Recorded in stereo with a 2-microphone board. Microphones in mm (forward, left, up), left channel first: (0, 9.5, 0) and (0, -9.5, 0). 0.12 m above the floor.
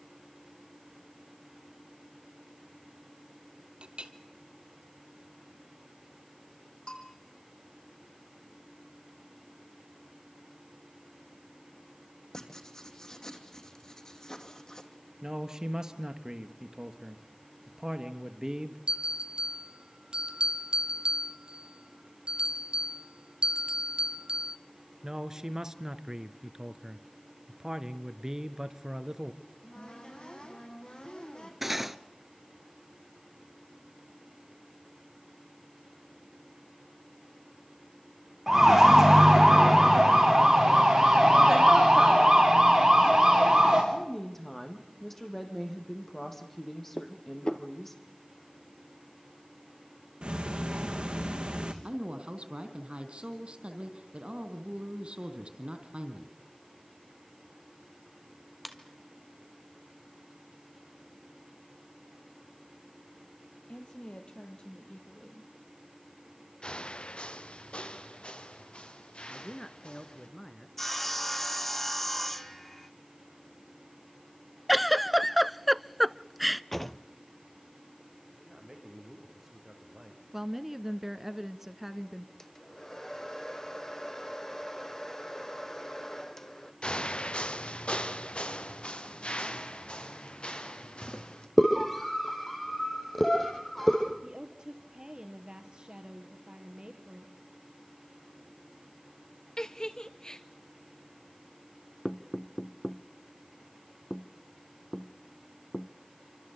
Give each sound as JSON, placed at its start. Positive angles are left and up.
{"t": 3.8, "sound": "a clink", "side_deg": -65, "distance_m": 1.8}
{"t": 6.9, "sound": "a bell", "side_deg": 55, "distance_m": 6.0}
{"t": 12.3, "sound": "writing", "side_deg": 35, "distance_m": 3.0}
{"t": 15.2, "sound": "a man speaking", "side_deg": -35, "distance_m": 1.6}
{"t": 18.9, "sound": "a bell", "side_deg": -50, "distance_m": 1.0}
{"t": 25.0, "sound": "a man speaking", "side_deg": -25, "distance_m": 1.5}
{"t": 29.4, "sound": "a cupboard door", "side_deg": 60, "distance_m": 4.5}
{"t": 31.6, "sound": "cutlery clinking", "side_deg": -10, "distance_m": 1.0}
{"t": 38.5, "sound": "a siren", "side_deg": -20, "distance_m": 6.0}
{"t": 43.9, "sound": "a woman speaking", "side_deg": 15, "distance_m": 4.5}
{"t": 47.0, "sound": "dishes clattering", "side_deg": 55, "distance_m": 1.6}
{"t": 50.2, "sound": "ticking", "side_deg": -60, "distance_m": 3.0}
{"t": 51.8, "sound": "a woman speaking", "side_deg": -70, "distance_m": 4.0}
{"t": 58.6, "sound": "a ringtone", "side_deg": 5, "distance_m": 2.5}
{"t": 63.7, "sound": "a woman speaking", "side_deg": 65, "distance_m": 3.0}
{"t": 66.6, "sound": "footsteps", "side_deg": 55, "distance_m": 0.8}
{"t": 69.3, "sound": "a man speaking", "side_deg": 25, "distance_m": 1.1}
{"t": 70.8, "sound": "sawing", "side_deg": 15, "distance_m": 1.2}
{"t": 74.7, "sound": "a giggle", "side_deg": 0, "distance_m": 0.5}
{"t": 76.7, "sound": "a drawer", "side_deg": 10, "distance_m": 0.9}
{"t": 78.3, "sound": "a man speaking", "side_deg": -15, "distance_m": 5.0}
{"t": 80.3, "sound": "a woman speaking", "side_deg": -15, "distance_m": 1.1}
{"t": 82.4, "sound": "a hair dryer", "side_deg": 25, "distance_m": 1.5}
{"t": 86.8, "sound": "footsteps", "side_deg": 60, "distance_m": 0.8}
{"t": 91.6, "sound": "a scream", "side_deg": 15, "distance_m": 5.0}
{"t": 94.2, "sound": "a woman speaking", "side_deg": -50, "distance_m": 2.5}
{"t": 99.6, "sound": "a giggle", "side_deg": 40, "distance_m": 1.1}
{"t": 102.0, "sound": "knocking", "side_deg": 15, "distance_m": 0.9}